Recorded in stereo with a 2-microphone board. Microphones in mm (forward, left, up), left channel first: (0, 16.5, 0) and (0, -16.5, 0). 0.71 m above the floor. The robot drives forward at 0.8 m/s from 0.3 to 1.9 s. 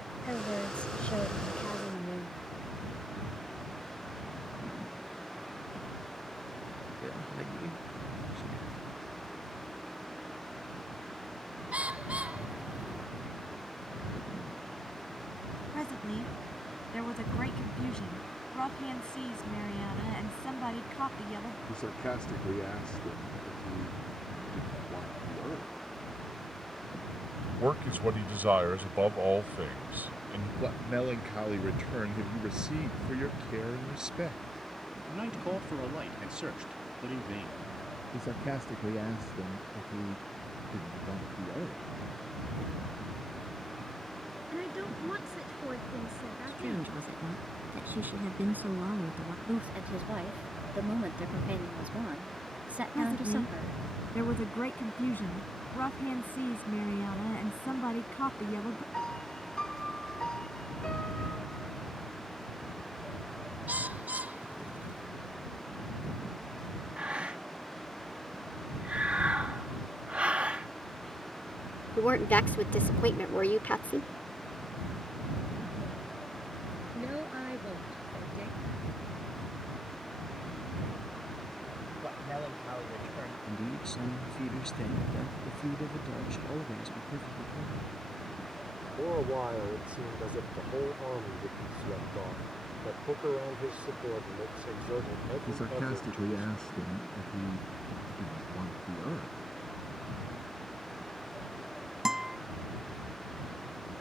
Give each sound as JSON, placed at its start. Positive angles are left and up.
{"t": 0.2, "sound": "a woman speaking", "side_deg": 35}
{"t": 7.0, "sound": "a man speaking", "side_deg": 0}
{"t": 11.7, "sound": "a bird", "side_deg": -45}
{"t": 15.7, "sound": "a woman speaking", "side_deg": 25}
{"t": 21.7, "sound": "a man speaking", "side_deg": 35}
{"t": 27.6, "sound": "a man speaking", "side_deg": -70}
{"t": 30.6, "sound": "a man speaking", "side_deg": -20}
{"t": 35.1, "sound": "a man speaking", "side_deg": -30}
{"t": 38.1, "sound": "a man speaking", "side_deg": -5}
{"t": 44.5, "sound": "a woman speaking", "side_deg": -20}
{"t": 46.5, "sound": "a woman speaking", "side_deg": -70}
{"t": 49.5, "sound": "a woman speaking", "side_deg": -50}
{"t": 53.0, "sound": "a woman speaking", "side_deg": 85}
{"t": 58.9, "sound": "a piano", "side_deg": 35}
{"t": 63.7, "sound": "a bird", "side_deg": -60}
{"t": 67.0, "sound": "breathing", "side_deg": -45}
{"t": 72.0, "sound": "a woman speaking", "side_deg": 65}
{"t": 77.0, "sound": "a woman speaking", "side_deg": -45}
{"t": 82.0, "sound": "a man speaking", "side_deg": -20}
{"t": 83.5, "sound": "a man speaking", "side_deg": 15}
{"t": 89.0, "sound": "a man speaking", "side_deg": -45}
{"t": 95.5, "sound": "a man speaking", "side_deg": 20}
{"t": 102.0, "sound": "a guitar", "side_deg": -15}